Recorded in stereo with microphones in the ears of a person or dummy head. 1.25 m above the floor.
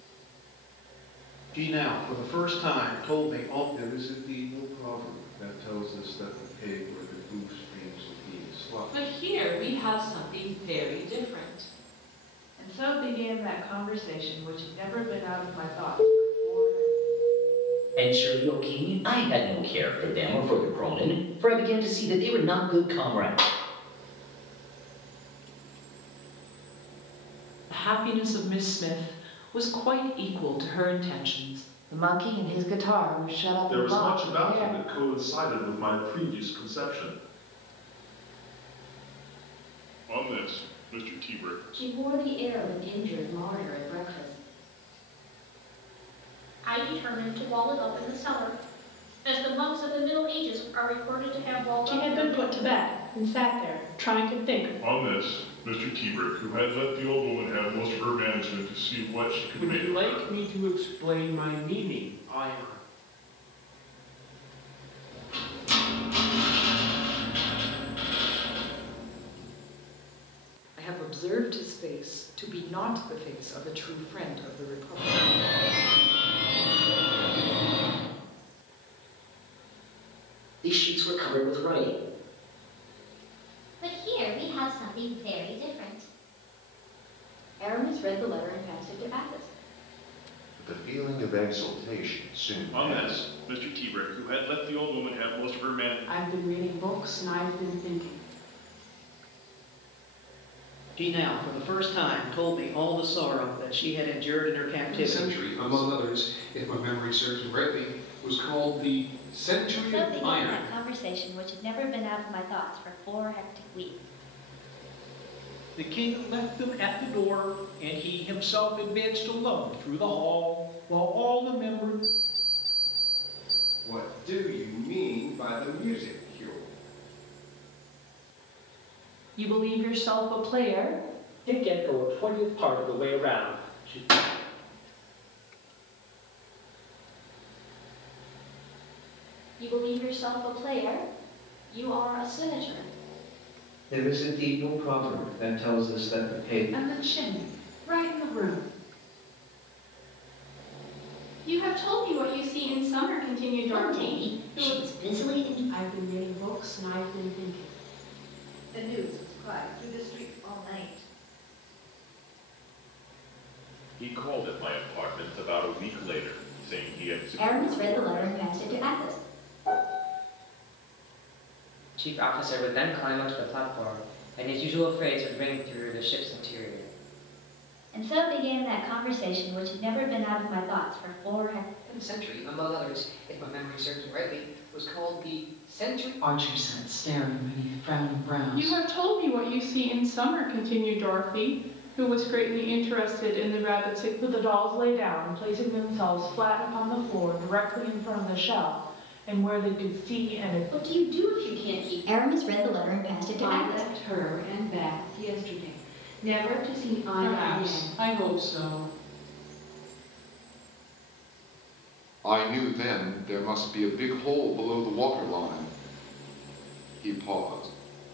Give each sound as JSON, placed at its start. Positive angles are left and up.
{"t": 1.5, "sound": "a man speaking", "side_deg": 10, "distance_m": 0.8}
{"t": 3.7, "sound": "a man speaking", "side_deg": 50, "distance_m": 1.0}
{"t": 8.9, "sound": "a woman speaking", "side_deg": 45, "distance_m": 1.7}
{"t": 12.6, "sound": "a woman speaking", "side_deg": 25, "distance_m": 1.2}
{"t": 16.0, "sound": "an alarm", "side_deg": 25, "distance_m": 1.2}
{"t": 18.0, "sound": "a man speaking", "side_deg": 0, "distance_m": 0.9}
{"t": 23.4, "sound": "a snare drum", "side_deg": -15, "distance_m": 1.2}
{"t": 27.7, "sound": "a woman speaking", "side_deg": 60, "distance_m": 0.7}
{"t": 31.9, "sound": "a woman speaking", "side_deg": -70, "distance_m": 0.6}
{"t": 33.7, "sound": "a man speaking", "side_deg": 0, "distance_m": 1.5}
{"t": 40.1, "sound": "a man speaking", "side_deg": -35, "distance_m": 0.5}
{"t": 41.7, "sound": "a woman speaking", "side_deg": 25, "distance_m": 1.5}
{"t": 46.6, "sound": "a woman speaking", "side_deg": -65, "distance_m": 1.0}
{"t": 51.9, "sound": "a woman speaking", "side_deg": 20, "distance_m": 0.7}
{"t": 54.8, "sound": "a man speaking", "side_deg": -25, "distance_m": 1.3}
{"t": 59.5, "sound": "a man speaking", "side_deg": -50, "distance_m": 0.6}
{"t": 65.1, "sound": "a rattle", "side_deg": -15, "distance_m": 0.6}
{"t": 70.8, "sound": "a woman speaking", "side_deg": 10, "distance_m": 0.7}
{"t": 75.0, "sound": "a phone ringing", "side_deg": 35, "distance_m": 1.4}
{"t": 80.6, "sound": "a man speaking", "side_deg": -80, "distance_m": 1.0}
{"t": 83.8, "sound": "a woman speaking", "side_deg": -15, "distance_m": 0.7}
{"t": 87.6, "sound": "a woman speaking", "side_deg": 15, "distance_m": 1.4}
{"t": 90.6, "sound": "a man speaking", "side_deg": 80, "distance_m": 0.6}
{"t": 92.7, "sound": "a man speaking", "side_deg": -70, "distance_m": 0.6}
{"t": 96.1, "sound": "a woman speaking", "side_deg": 15, "distance_m": 0.6}
{"t": 101.0, "sound": "a man speaking", "side_deg": 35, "distance_m": 0.6}
{"t": 104.9, "sound": "a man speaking", "side_deg": 35, "distance_m": 1.0}
{"t": 109.8, "sound": "a woman speaking", "side_deg": 55, "distance_m": 0.7}
{"t": 115.8, "sound": "a man speaking", "side_deg": 45, "distance_m": 0.5}
{"t": 122.0, "sound": "an alarm clock", "side_deg": 45, "distance_m": 0.6}
{"t": 123.8, "sound": "a man speaking", "side_deg": 30, "distance_m": 0.6}
{"t": 129.4, "sound": "a woman speaking", "side_deg": -55, "distance_m": 0.5}
{"t": 131.5, "sound": "a man speaking", "side_deg": -5, "distance_m": 1.2}
{"t": 134.1, "sound": "a gunshot", "side_deg": -85, "distance_m": 0.8}
{"t": 139.6, "sound": "a woman speaking", "side_deg": 20, "distance_m": 1.3}
{"t": 143.9, "sound": "a man speaking", "side_deg": 35, "distance_m": 1.7}
{"t": 146.7, "sound": "a woman speaking", "side_deg": 5, "distance_m": 1.1}
{"t": 151.4, "sound": "a woman speaking", "side_deg": 40, "distance_m": 1.9}
{"t": 153.7, "sound": "a woman speaking", "side_deg": 40, "distance_m": 1.5}
{"t": 155.7, "sound": "a woman speaking", "side_deg": -40, "distance_m": 0.6}
{"t": 158.7, "sound": "a woman speaking", "side_deg": 0, "distance_m": 1.3}
{"t": 164.0, "sound": "a man speaking", "side_deg": 50, "distance_m": 1.2}
{"t": 167.4, "sound": "a woman speaking", "side_deg": 20, "distance_m": 1.1}
{"t": 169.7, "sound": "a piano", "side_deg": 25, "distance_m": 1.6}
{"t": 172.0, "sound": "a man speaking", "side_deg": 25, "distance_m": 0.6}
{"t": 177.9, "sound": "a woman speaking", "side_deg": -30, "distance_m": 0.9}
{"t": 181.8, "sound": "a man speaking", "side_deg": -5, "distance_m": 1.6}
{"t": 186.2, "sound": "a woman speaking", "side_deg": 30, "distance_m": 1.5}
{"t": 188.5, "sound": "a woman speaking", "side_deg": -15, "distance_m": 0.6}
{"t": 194.2, "sound": "a woman speaking", "side_deg": 10, "distance_m": 0.9}
{"t": 200.7, "sound": "a woman speaking", "side_deg": -70, "distance_m": 1.1}
{"t": 202.1, "sound": "a woman speaking", "side_deg": -35, "distance_m": 0.5}
{"t": 203.4, "sound": "a woman speaking", "side_deg": -45, "distance_m": 1.1}
{"t": 207.2, "sound": "a woman speaking", "side_deg": -25, "distance_m": 0.8}
{"t": 212.2, "sound": "a man speaking", "side_deg": 5, "distance_m": 0.7}